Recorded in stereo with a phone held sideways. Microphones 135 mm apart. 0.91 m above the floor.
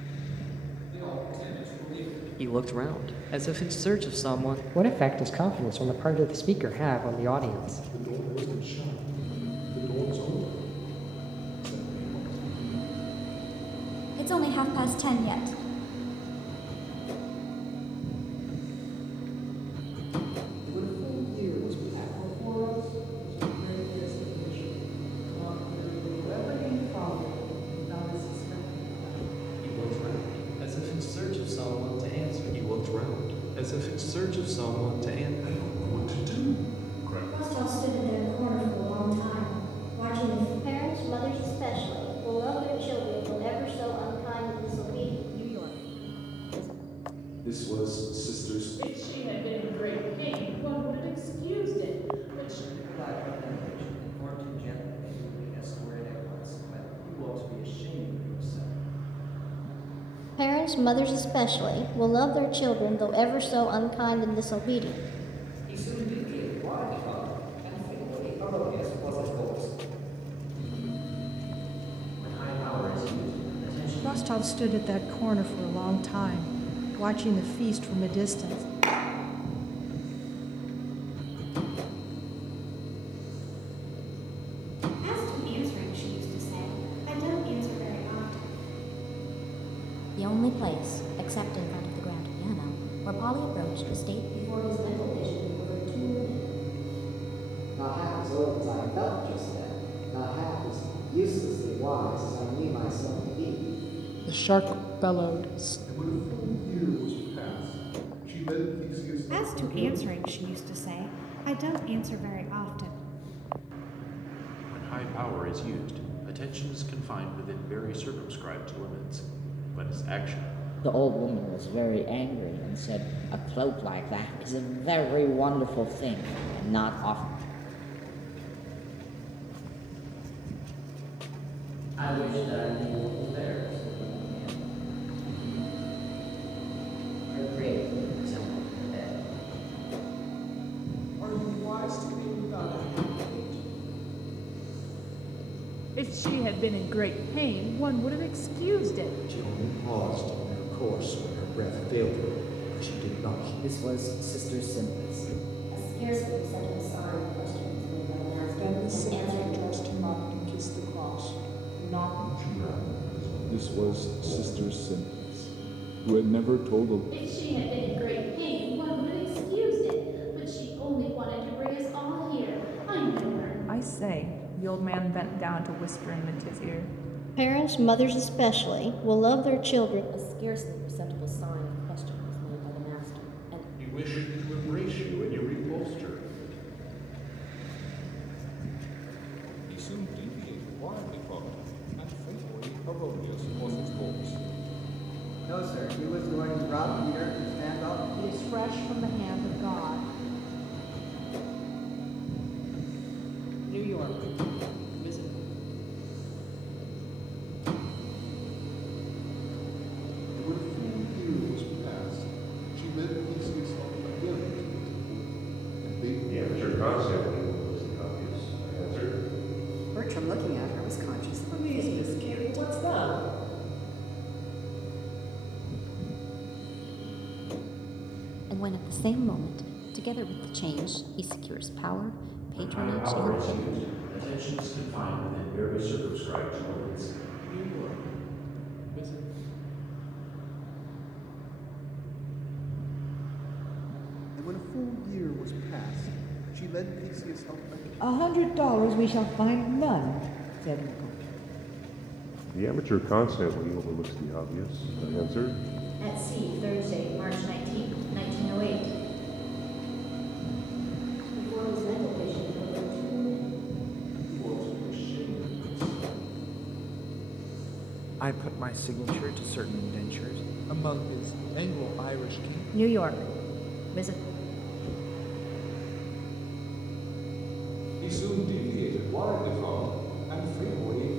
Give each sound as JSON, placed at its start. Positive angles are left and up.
{"t": 0.9, "sound": "a man speaking", "side_deg": -45, "distance_m": 7.5}
{"t": 2.4, "sound": "a man speaking", "side_deg": 5, "distance_m": 0.7}
{"t": 4.8, "sound": "a man speaking", "side_deg": -5, "distance_m": 0.6}
{"t": 7.9, "sound": "a man speaking", "side_deg": 50, "distance_m": 3.0}
{"t": 14.2, "sound": "a woman speaking", "side_deg": 35, "distance_m": 1.0}
{"t": 20.7, "sound": "a man speaking", "side_deg": -55, "distance_m": 3.0}
{"t": 22.2, "sound": "a woman speaking", "side_deg": -55, "distance_m": 6.0}
{"t": 26.2, "sound": "a woman speaking", "side_deg": -15, "distance_m": 5.5}
{"t": 29.6, "sound": "a man speaking", "side_deg": 0, "distance_m": 5.0}
{"t": 32.5, "sound": "a man speaking", "side_deg": -5, "distance_m": 3.0}
{"t": 35.4, "sound": "a man speaking", "side_deg": -30, "distance_m": 3.5}
{"t": 37.3, "sound": "a woman speaking", "side_deg": -75, "distance_m": 3.5}
{"t": 40.6, "sound": "a woman speaking", "side_deg": 15, "distance_m": 2.0}
{"t": 45.3, "sound": "a woman speaking", "side_deg": -45, "distance_m": 1.1}
{"t": 47.5, "sound": "a man speaking", "side_deg": 30, "distance_m": 2.5}
{"t": 48.8, "sound": "a woman speaking", "side_deg": 30, "distance_m": 4.0}
{"t": 52.7, "sound": "a man speaking", "side_deg": 10, "distance_m": 6.5}
{"t": 57.0, "sound": "a man speaking", "side_deg": 5, "distance_m": 7.0}
{"t": 60.4, "sound": "a woman speaking", "side_deg": 35, "distance_m": 0.9}
{"t": 65.7, "sound": "a man speaking", "side_deg": -60, "distance_m": 5.5}
{"t": 72.2, "sound": "a man speaking", "side_deg": 25, "distance_m": 6.5}
{"t": 74.0, "sound": "a woman speaking", "side_deg": -5, "distance_m": 0.8}
{"t": 78.8, "sound": "a clap", "side_deg": -75, "distance_m": 2.0}
{"t": 85.0, "sound": "a woman speaking", "side_deg": -70, "distance_m": 4.0}
{"t": 90.2, "sound": "a woman speaking", "side_deg": 35, "distance_m": 1.2}
{"t": 94.3, "sound": "a woman speaking", "side_deg": -40, "distance_m": 7.0}
{"t": 97.8, "sound": "a man speaking", "side_deg": -35, "distance_m": 2.5}
{"t": 104.3, "sound": "a woman speaking", "side_deg": 35, "distance_m": 0.6}
{"t": 105.9, "sound": "a man speaking", "side_deg": 15, "distance_m": 4.0}
{"t": 109.3, "sound": "a woman speaking", "side_deg": -70, "distance_m": 0.9}
{"t": 114.7, "sound": "a man speaking", "side_deg": -5, "distance_m": 2.0}
{"t": 120.8, "sound": "a man speaking", "side_deg": 50, "distance_m": 0.6}
{"t": 126.2, "sound": "a gunshot", "side_deg": -10, "distance_m": 6.5}
{"t": 132.0, "sound": "a man speaking", "side_deg": -20, "distance_m": 6.0}
{"t": 137.3, "sound": "a man speaking", "side_deg": 0, "distance_m": 6.0}
{"t": 141.2, "sound": "a woman speaking", "side_deg": 25, "distance_m": 4.5}
{"t": 146.0, "sound": "a woman speaking", "side_deg": 25, "distance_m": 0.7}
{"t": 149.3, "sound": "a man speaking", "side_deg": 40, "distance_m": 2.5}
{"t": 153.6, "sound": "a man speaking", "side_deg": -15, "distance_m": 1.1}
{"t": 155.7, "sound": "a woman speaking", "side_deg": -50, "distance_m": 7.0}
{"t": 158.6, "sound": "a woman speaking", "side_deg": -60, "distance_m": 2.0}
{"t": 162.2, "sound": "a man speaking", "side_deg": 35, "distance_m": 7.0}
{"t": 163.5, "sound": "a man speaking", "side_deg": -60, "distance_m": 0.6}
{"t": 167.1, "sound": "a woman speaking", "side_deg": -35, "distance_m": 3.5}
{"t": 173.7, "sound": "a woman speaking", "side_deg": 20, "distance_m": 1.0}
{"t": 177.4, "sound": "a woman speaking", "side_deg": 60, "distance_m": 0.7}
{"t": 180.1, "sound": "a woman speaking", "side_deg": -45, "distance_m": 1.2}
{"t": 183.8, "sound": "a man speaking", "side_deg": 5, "distance_m": 3.5}
{"t": 189.7, "sound": "a man speaking", "side_deg": 50, "distance_m": 1.3}
{"t": 195.5, "sound": "a man speaking", "side_deg": 25, "distance_m": 1.7}
{"t": 198.2, "sound": "a woman speaking", "side_deg": -30, "distance_m": 1.0}
{"t": 203.7, "sound": "a woman speaking", "side_deg": 60, "distance_m": 1.6}
{"t": 210.4, "sound": "a man speaking", "side_deg": -40, "distance_m": 2.5}
{"t": 216.3, "sound": "a man speaking", "side_deg": -5, "distance_m": 4.0}
{"t": 219.9, "sound": "a woman speaking", "side_deg": -25, "distance_m": 2.0}
{"t": 221.6, "sound": "a woman speaking", "side_deg": 70, "distance_m": 3.0}
{"t": 228.5, "sound": "a woman speaking", "side_deg": 35, "distance_m": 0.6}
{"t": 232.5, "sound": "a man speaking", "side_deg": -15, "distance_m": 6.5}
{"t": 237.4, "sound": "a woman speaking", "side_deg": -70, "distance_m": 3.0}
{"t": 244.4, "sound": "a man speaking", "side_deg": 25, "distance_m": 1.2}
{"t": 248.0, "sound": "a woman speaking", "side_deg": 50, "distance_m": 0.6}
{"t": 252.5, "sound": "a man speaking", "side_deg": 30, "distance_m": 0.5}
{"t": 256.0, "sound": "a woman speaking", "side_deg": -15, "distance_m": 4.0}
{"t": 261.4, "sound": "a woman speaking", "side_deg": -20, "distance_m": 3.5}
{"t": 264.2, "sound": "a man speaking", "side_deg": -25, "distance_m": 7.5}
{"t": 268.2, "sound": "a man speaking", "side_deg": 15, "distance_m": 0.6}
{"t": 270.7, "sound": "a woman speaking", "side_deg": 40, "distance_m": 0.6}
{"t": 272.7, "sound": "a woman speaking", "side_deg": 20, "distance_m": 0.9}
{"t": 278.0, "sound": "a man speaking", "side_deg": -35, "distance_m": 3.0}